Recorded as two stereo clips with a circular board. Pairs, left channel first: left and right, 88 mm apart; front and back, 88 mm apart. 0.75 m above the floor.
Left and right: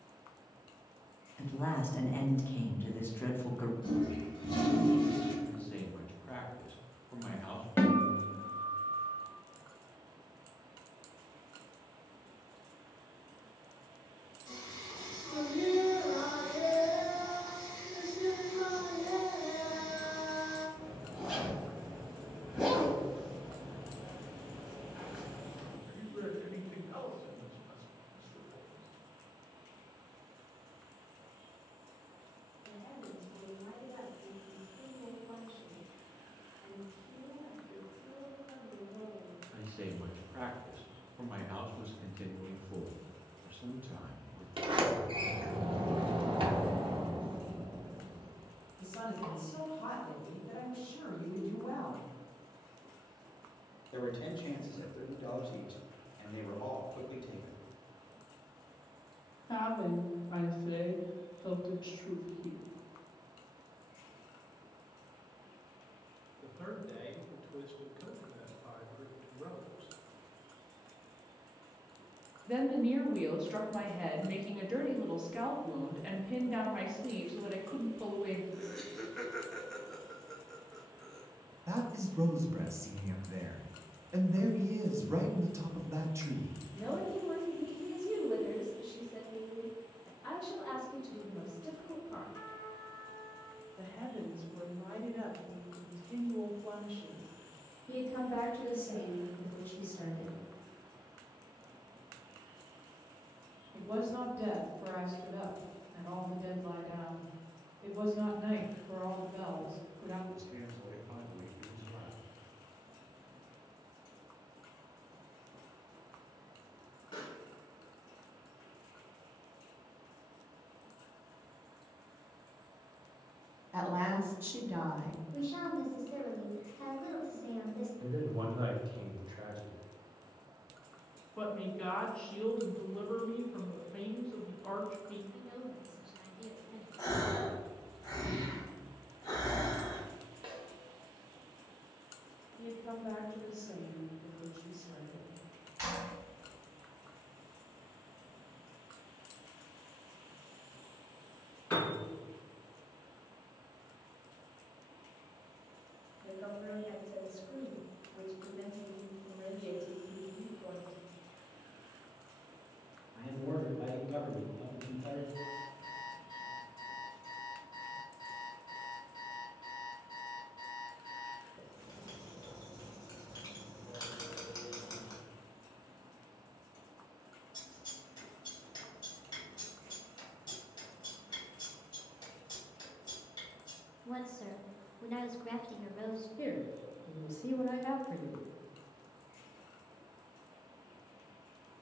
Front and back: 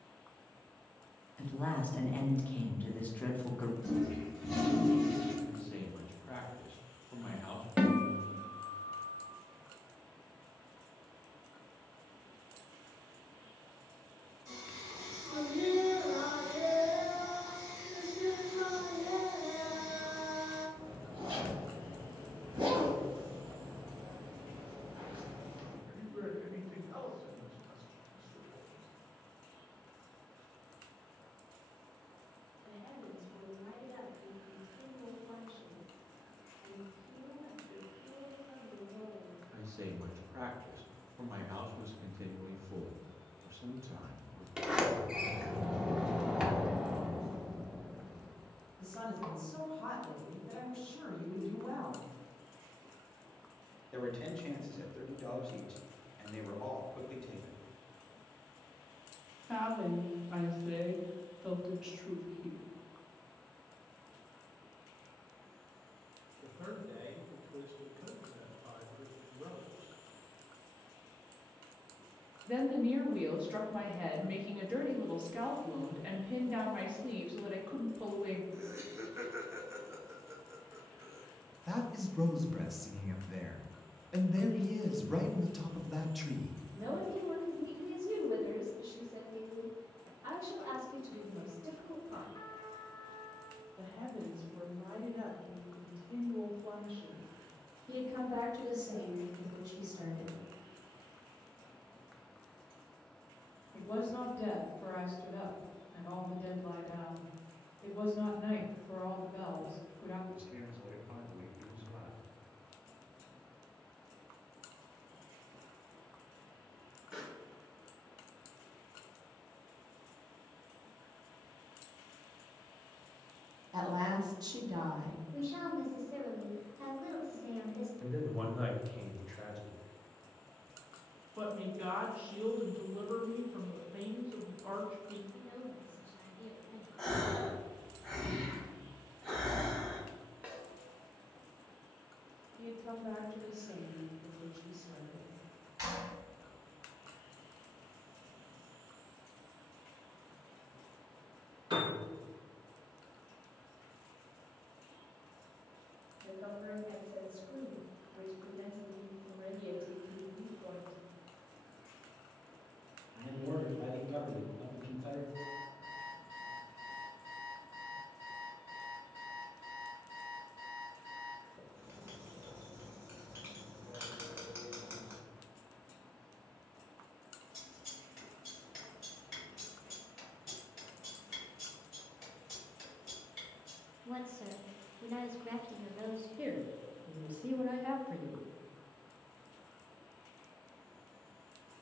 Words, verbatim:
At last an end came to this dreadful gar- The same much practice for my housework. Have you read anything else in this message, Mister Holmes? The heavens were lighted up with continual flashes, and peal after peal of thunder rolled. I say much practice, for my house was continually full for some time. The sun has been so hot lately that I was sure you would do well. There were ten chances at thirty dollars each, and they were all quickly taken. Fallon, I say, felt its truth here. The third day, the twisted coconut fibers rose. Then the near wheel struck my head, making a dirty little scalp wound, and pinned down my sleeve so that I couldn't pull away from That is Rosebreast singing up there. And there he is, right in the top of that tree. No one can work as neatly as you, Withers, she said gaily. I shall ask you to do the most difficult part. The heavens were lighted up with continual flashes. He had come back to the same with which he started. It was not death, for I stood up, and all the dead lie down. It was not night, for all the bells put out. His hands lay idly in his lap. At last she died. We shall necessarily have little to say on this. And then one night came the tragedy. But may God shield and deliver me from the fangs of the archfiend. You know there is such an idea with many people. He had come back to the same with which he started. The governor had set a screw which prevented him from radiating his viewpoint. I have ordered by the government of the Confederate. What, sir? When I was grafting a rose. Here, you may see what I have for you.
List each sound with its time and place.
1.4 s a man speaking: 55° left, 0.6 m
3.8 s a toilet flushing: 90° left, 1.3 m
5.5 s a man speaking: 45° left, 0.5 m
7.8 s a guitar: 120° left, 0.6 m
14.4 s singing: 130° left, 2.0 m
20.8 s a zipper: 175° right, 1.2 m
25.9 s a man speaking: 145° left, 1.9 m
32.6 s a woman speaking: 90° left, 1.6 m
39.5 s a man speaking: 150° right, 0.5 m
44.6 s a sliding door: 100° right, 0.5 m
48.8 s a woman speaking: 80° left, 1.4 m
53.9 s a man speaking: 80° left, 0.8 m
59.5 s a woman speaking: 95° left, 0.9 m
66.4 s a man speaking: 165° left, 0.7 m
72.5 s a woman speaking: 150° right, 0.7 m
78.5 s laughter: 170° left, 0.6 m
81.7 s a man speaking: 90° right, 0.5 m
86.7 s a woman speaking: 150° left, 1.6 m
92.3 s a trumpet: 40° left, 0.6 m
93.8 s a woman speaking: 160° right, 1.4 m
97.9 s a woman speaking: 150° left, 1.5 m
103.7 s a woman speaking: 50° right, 1.1 m
110.3 s a man speaking: 115° right, 0.6 m
117.1 s a pop: 95° left, 1.1 m
123.7 s a woman speaking: 150° right, 0.7 m
125.3 s a woman speaking: 130° left, 1.9 m
128.0 s a man speaking: 90° right, 0.8 m
131.4 s a woman speaking: 150° left, 0.7 m
135.3 s a woman speaking: 25° right, 0.9 m
137.0 s a gasp: 85° left, 1.0 m
140.4 s a snare drum: 110° right, 0.7 m
142.6 s a woman speaking: 135° left, 1.8 m
145.8 s a clap: 140° right, 1.1 m
151.7 s a piano: 155° left, 1.7 m
156.2 s a woman speaking: straight behind, 1.5 m
163.2 s a man speaking: 175° right, 1.2 m
165.3 s an alarm clock: 125° left, 1.8 m
171.6 s writing: 120° left, 1.1 m
177.5 s scissors: 90° left, 1.9 m
184.1 s a woman speaking: 150° left, 0.5 m
186.4 s a woman speaking: 120° left, 0.6 m